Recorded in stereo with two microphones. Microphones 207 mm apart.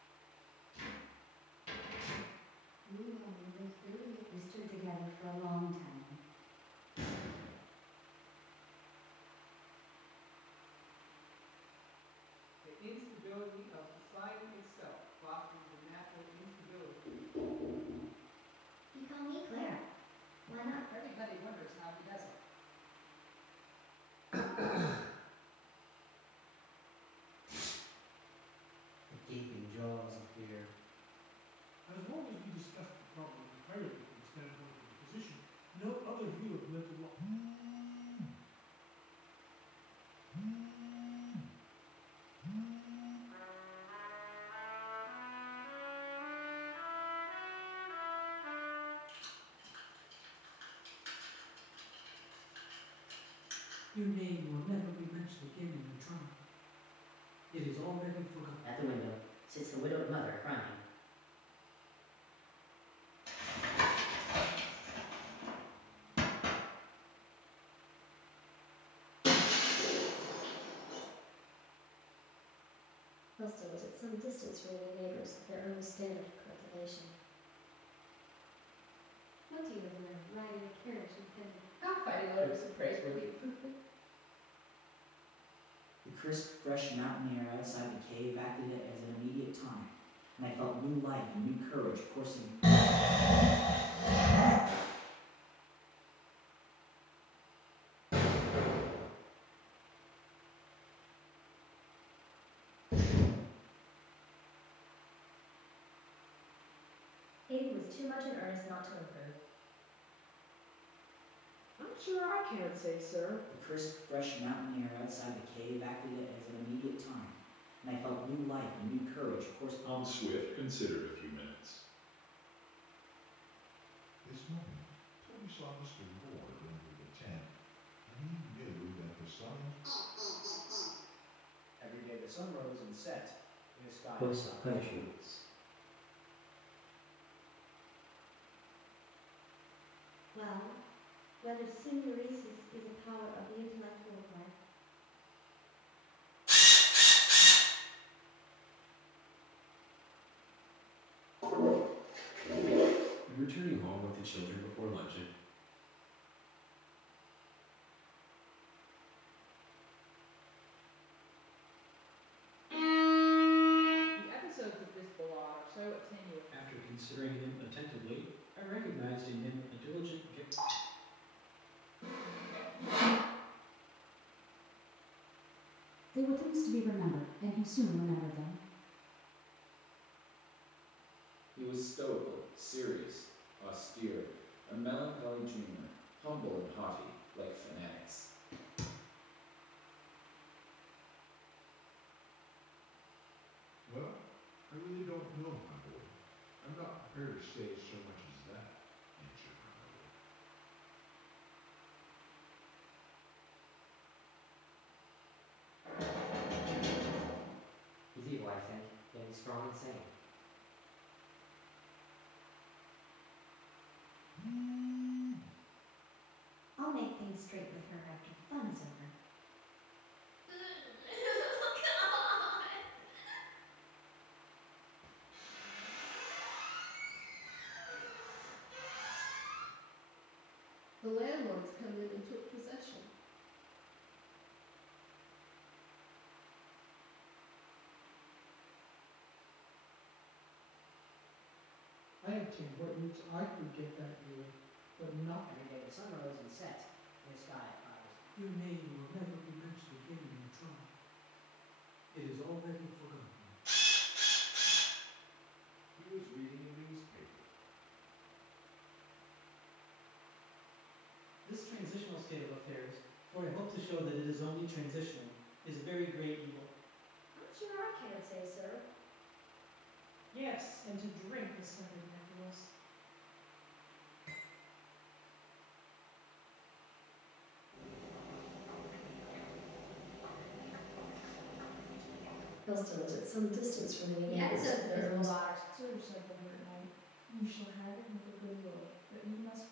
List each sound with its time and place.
0.7 s a cupboard door: 30° left (ahead or behind), 1.2 m
2.9 s a woman speaking: 10° right (ahead or behind), 2.0 m
4.3 s a woman speaking: 5° right (ahead or behind), 2.0 m
7.0 s an explosion: 25° left (ahead or behind), 0.5 m
12.6 s a man speaking: 15° left (ahead or behind), 1.2 m
17.1 s knocking: 20° right (ahead or behind), 1.2 m
18.9 s a woman speaking: 10° right (ahead or behind), 1.4 m
20.9 s a woman speaking: 25° right (ahead or behind), 1.1 m
24.3 s throat clearing: 10° right (ahead or behind), 0.5 m
27.5 s tearing paper: 70° right (ahead or behind), 1.1 m
29.1 s a man speaking: 10° left (ahead or behind), 1.3 m
31.9 s a man speaking: 45° right (ahead or behind), 1.8 m
37.2 s a phone buzzing: 50° left (ahead or behind), 1.3 m
43.3 s a trumpet: 5° right (ahead or behind), 0.7 m
49.1 s keys jangling: 15° right (ahead or behind), 1.2 m
53.9 s a man speaking: 10° left (ahead or behind), 1.2 m
58.6 s a man speaking: 35° right (ahead or behind), 1.6 m
63.3 s tapping: 65° right (ahead or behind), 1.0 m
69.2 s breaking glass: 30° left (ahead or behind), 1.0 m
73.4 s a woman speaking: 5° left (ahead or behind), 1.1 m
79.5 s a woman speaking: 30° left (ahead or behind), 1.2 m
81.8 s a woman speaking: 20° right (ahead or behind), 1.8 m
86.0 s a man speaking: 25° right (ahead or behind), 1.1 m
92.6 s snoring: 30° left (ahead or behind), 0.6 m
94.7 s a gunshot: 35° right (ahead or behind), 1.8 m
98.1 s an explosion: 50° right (ahead or behind), 1.1 m
102.9 s a thud: 55° right (ahead or behind), 1.3 m
107.5 s a woman speaking: 5° left (ahead or behind), 1.4 m
111.8 s a woman speaking: 30° right (ahead or behind), 1.3 m
113.5 s a man speaking: 30° right (ahead or behind), 1.3 m
119.8 s a man speaking: 20° right (ahead or behind), 1.3 m
124.2 s a man speaking: 40° right (ahead or behind), 1.9 m
129.8 s laughter: 15° right (ahead or behind), 1.2 m
131.8 s a man speaking: 20° right (ahead or behind), 1.8 m
134.2 s a man speaking: 25° left (ahead or behind), 1.4 m
140.3 s a woman speaking: 35° left (ahead or behind), 1.2 m
146.5 s a drill: 15° right (ahead or behind), 1.9 m
151.4 s a toilet flushing: 35° right (ahead or behind), 0.7 m
153.3 s a man speaking: 15° right (ahead or behind), 1.5 m
162.7 s a violin: 5° right (ahead or behind), 1.8 m
164.2 s a woman speaking: 25° right (ahead or behind), 1.3 m
166.5 s a man speaking: 15° right (ahead or behind), 1.7 m
170.5 s dripping: 25° right (ahead or behind), 1.0 m
172.0 s sawing: 30° right (ahead or behind), 0.6 m
176.1 s a woman speaking: 15° right (ahead or behind), 1.7 m
181.6 s a man speaking: 25° right (ahead or behind), 1.2 m
188.5 s a crack: 45° left (ahead or behind), 0.7 m
193.9 s a man speaking: centre (ahead or behind), 1.5 m
205.8 s knocking: 15° right (ahead or behind), 1.0 m
208.2 s a man speaking: 20° left (ahead or behind), 1.1 m
214.3 s a phone buzzing: 35° left (ahead or behind), 0.5 m
216.8 s a woman speaking: 30° right (ahead or behind), 1.3 m
220.5 s crying: 50° right (ahead or behind), 1.5 m
225.0 s a squeak: 5° right (ahead or behind), 0.8 m
231.0 s a woman speaking: 20° right (ahead or behind), 1.6 m
242.2 s a woman speaking: 15° right (ahead or behind), 1.4 m
245.5 s a man speaking: 20° right (ahead or behind), 1.8 m
248.4 s a man speaking: 5° right (ahead or behind), 1.1 m
253.7 s a drill: 65° right (ahead or behind), 1.0 m
256.0 s a man speaking: 10° right (ahead or behind), 1.9 m
261.4 s a man speaking: 25° right (ahead or behind), 1.6 m
267.4 s a woman speaking: 5° right (ahead or behind), 1.6 m
270.3 s a woman speaking: 25° right (ahead or behind), 1.3 m
274.3 s cutlery clinking: 20° right (ahead or behind), 1.2 m
277.7 s boiling: 10° right (ahead or behind), 1.4 m
282.7 s a woman speaking: 10° right (ahead or behind), 1.5 m
284.3 s a woman speaking: centre (ahead or behind), 1.6 m
285.7 s a woman speaking: 15° right (ahead or behind), 1.1 m